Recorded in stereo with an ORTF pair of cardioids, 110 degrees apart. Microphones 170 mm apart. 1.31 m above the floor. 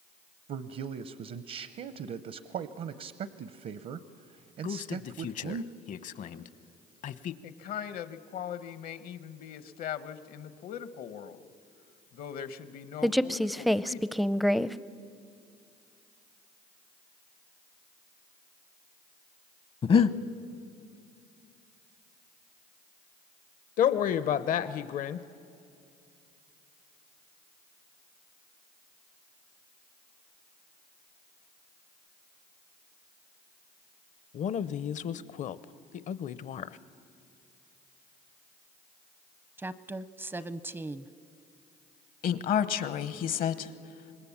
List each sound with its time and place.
0.5 s a man speaking: 60° right, 0.8 m
4.6 s a man speaking: 55° left, 1.0 m
7.4 s a man speaking: 65° left, 1.1 m
13.0 s a woman speaking: straight ahead, 0.5 m
19.8 s breathing: 40° left, 0.7 m
23.8 s a woman speaking: 60° left, 0.8 m
34.3 s a woman speaking: 55° left, 0.8 m
39.6 s a woman speaking: 15° right, 0.6 m
42.2 s a woman speaking: 65° left, 1.1 m